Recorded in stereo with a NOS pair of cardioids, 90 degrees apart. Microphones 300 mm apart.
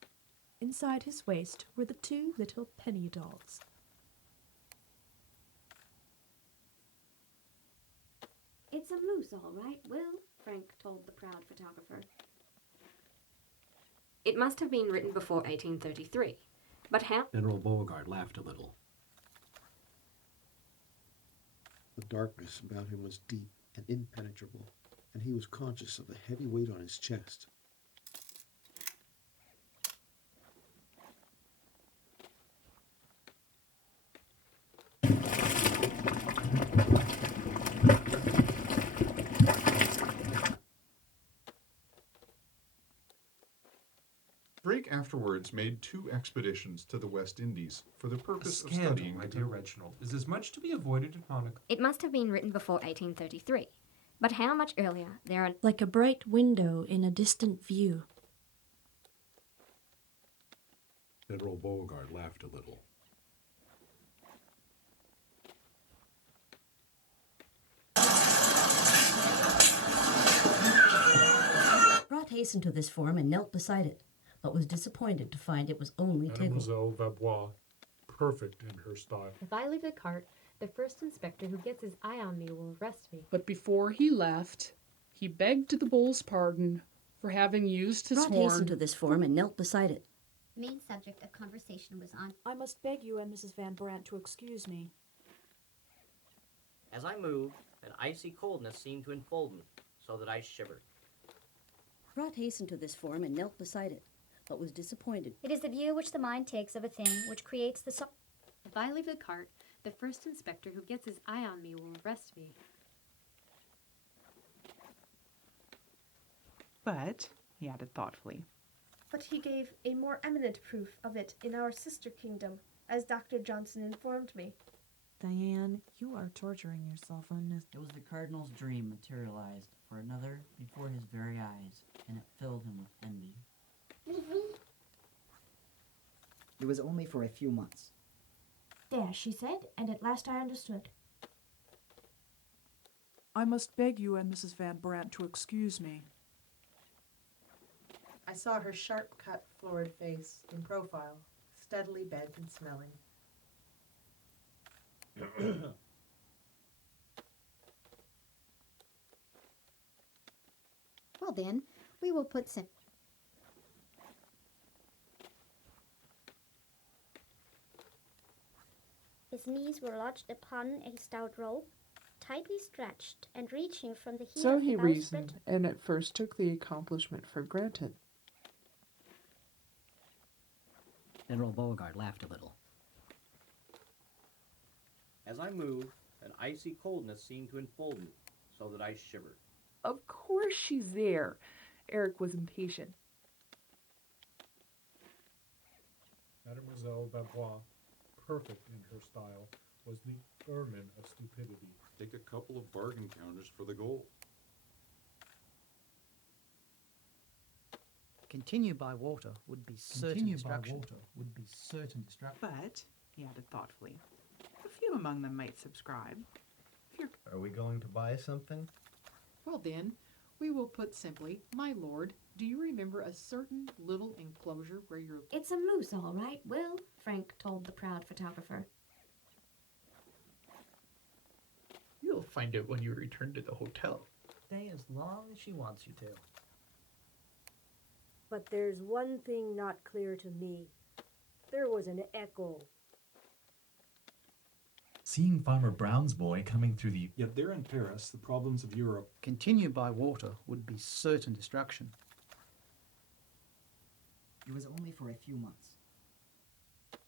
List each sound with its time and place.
0.6 s a woman speaking: 60° right, 0.5 m
8.7 s a woman speaking: 50° right, 1.0 m
14.2 s a woman speaking: 50° right, 1.1 m
17.3 s a man speaking: 45° right, 0.9 m
22.0 s a man speaking: 40° left, 0.8 m
28.1 s a camera shutter: 60° right, 1.4 m
35.0 s boiling: 25° left, 0.6 m
44.6 s a man speaking: 60° right, 1.3 m
48.4 s a man speaking: 65° right, 1.3 m
51.7 s a woman speaking: 60° left, 0.7 m
55.6 s a woman speaking: 45° right, 0.6 m
61.3 s a man speaking: 35° left, 0.8 m
68.0 s a baby crying: 50° right, 1.5 m
72.1 s a woman speaking: 45° left, 1.2 m
76.3 s a man speaking: 50° right, 1.2 m
79.4 s a woman speaking: 10° right, 0.8 m
83.3 s a woman speaking: 30° right, 0.6 m
88.2 s a woman speaking: 50° right, 0.6 m
90.6 s a woman speaking: 55° right, 1.5 m
92.5 s a woman speaking: 20° right, 0.8 m
96.9 s a man speaking: 55° right, 1.2 m
102.2 s a woman speaking: 30° left, 0.6 m
105.4 s a woman speaking: 5° right, 0.8 m
107.0 s a bell: 50° right, 1.5 m
108.7 s a woman speaking: 50° left, 0.8 m
116.9 s a woman speaking: 5° right, 0.5 m
119.1 s a woman speaking: 35° right, 1.2 m
125.2 s a woman speaking: 65° right, 0.6 m
127.7 s a man speaking: 50° right, 1.5 m
134.1 s a child speaking: 60° right, 1.2 m
136.6 s a man speaking: 65° right, 0.7 m
138.9 s a woman speaking: 50° right, 1.5 m
143.3 s a woman speaking: 60° left, 0.7 m
148.3 s a woman speaking: 65° right, 1.2 m
155.2 s a cough: 35° right, 1.0 m
161.2 s a woman speaking: 10° left, 0.6 m
169.3 s a woman speaking: 5° right, 0.8 m
174.4 s a woman speaking: 15° right, 0.6 m
181.3 s a man speaking: 55° left, 0.6 m
185.3 s a man speaking: 35° right, 0.7 m
189.8 s a woman speaking: 5° right, 0.6 m
196.4 s a man speaking: 40° right, 1.1 m
202.0 s a man speaking: 55° right, 1.0 m
208.3 s a man speaking: 60° right, 0.5 m
209.9 s a man speaking: 50° right, 1.5 m
212.4 s a woman speaking: 55° left, 0.9 m
217.3 s a man speaking: 50° left, 1.1 m
219.5 s a woman speaking: 65° right, 1.0 m
225.3 s a woman speaking: 50° right, 1.5 m
232.0 s a man speaking: 60° right, 1.3 m
234.5 s a man speaking: 60° right, 1.3 m
238.3 s a woman speaking: 10° right, 0.7 m
245.1 s a man speaking: 55° right, 1.4 m
247.2 s a man speaking: 65° right, 1.1 m
249.2 s a man speaking: 55° right, 0.8 m
254.5 s a man speaking: 50° right, 1.6 m